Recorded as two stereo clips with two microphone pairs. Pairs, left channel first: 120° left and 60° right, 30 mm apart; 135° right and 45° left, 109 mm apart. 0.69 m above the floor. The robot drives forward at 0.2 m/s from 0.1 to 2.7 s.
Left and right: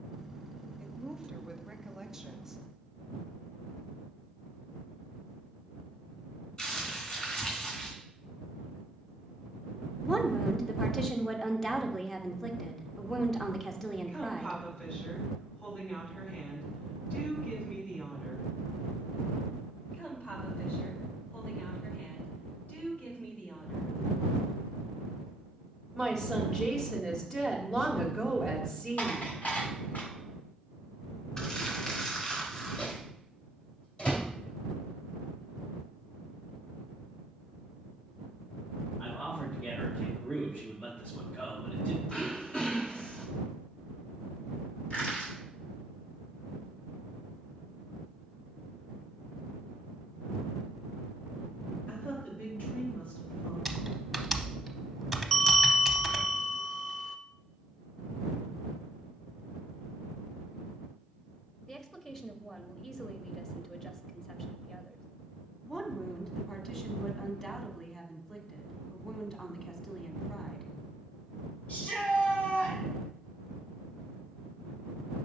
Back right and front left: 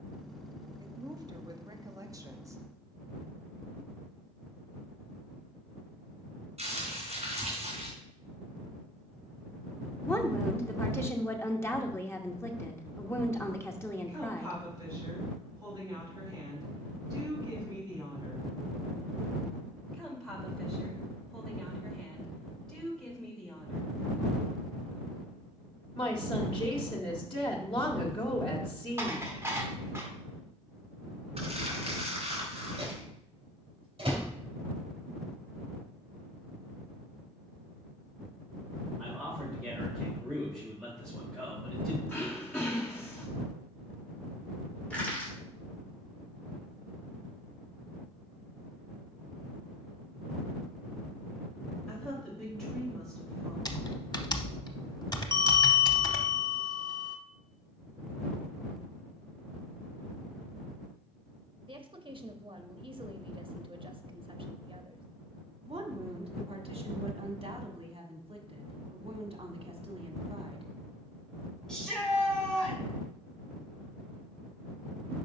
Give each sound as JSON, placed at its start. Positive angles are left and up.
{"t": 0.8, "sound": "a woman speaking", "azimuth_deg": 5, "distance_m": 0.9}
{"t": 6.6, "sound": "crumpling", "azimuth_deg": 65, "distance_m": 3.0}
{"t": 10.0, "sound": "a woman speaking", "azimuth_deg": -170, "distance_m": 0.8}
{"t": 14.1, "sound": "a woman speaking", "azimuth_deg": 100, "distance_m": 4.5}
{"t": 19.9, "sound": "a woman speaking", "azimuth_deg": 140, "distance_m": 2.0}
{"t": 25.9, "sound": "a woman speaking", "azimuth_deg": -165, "distance_m": 1.7}
{"t": 29.0, "sound": "dishes clattering", "azimuth_deg": 115, "distance_m": 1.3}
{"t": 31.4, "sound": "crumpling", "azimuth_deg": 60, "distance_m": 3.0}
{"t": 32.8, "sound": "a microwave", "azimuth_deg": 80, "distance_m": 2.5}
{"t": 39.0, "sound": "a man speaking", "azimuth_deg": 130, "distance_m": 3.0}
{"t": 42.1, "sound": "throat clearing", "azimuth_deg": 160, "distance_m": 1.6}
{"t": 44.9, "sound": "crushing", "azimuth_deg": 150, "distance_m": 3.0}
{"t": 51.9, "sound": "a woman speaking", "azimuth_deg": 140, "distance_m": 4.0}
{"t": 53.6, "sound": "typing on a keyboard", "azimuth_deg": -155, "distance_m": 0.6}
{"t": 55.3, "sound": "a bell", "azimuth_deg": 65, "distance_m": 0.5}
{"t": 61.7, "sound": "a woman speaking", "azimuth_deg": 55, "distance_m": 0.8}
{"t": 65.6, "sound": "a woman speaking", "azimuth_deg": 55, "distance_m": 1.5}
{"t": 71.7, "sound": "a shout", "azimuth_deg": 140, "distance_m": 2.5}